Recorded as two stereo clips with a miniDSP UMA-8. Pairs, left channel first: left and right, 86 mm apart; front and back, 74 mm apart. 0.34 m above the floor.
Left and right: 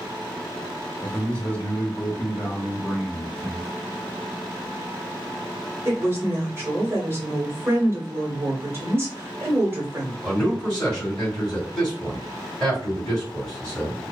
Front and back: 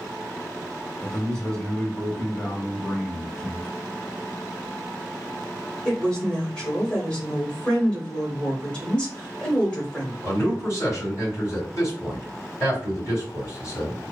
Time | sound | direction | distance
1.0 | a man speaking | 50° left | 0.8 m
5.8 | a woman speaking | 60° right | 1.1 m
10.2 | a man speaking | 20° left | 1.9 m